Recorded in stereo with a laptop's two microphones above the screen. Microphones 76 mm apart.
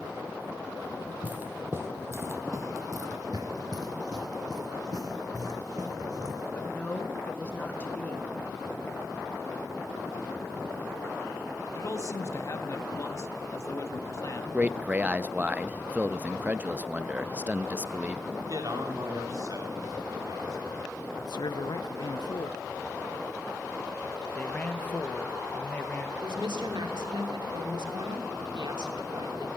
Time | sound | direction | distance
1.2 | footsteps | 20° right (ahead or behind) | 1.4 m
6.5 | a woman speaking | 20° left (ahead or behind) | 1.1 m
11.7 | a man speaking | 40° left (ahead or behind) | 1.1 m
14.5 | a man speaking | 20° right (ahead or behind) | 0.8 m
18.2 | a man speaking | 50° right (ahead or behind) | 3 m
21.2 | a man speaking | 65° left (ahead or behind) | 0.8 m
24.4 | a man speaking | 25° left (ahead or behind) | 1.1 m
26.2 | a woman speaking | 80° right | 2.5 m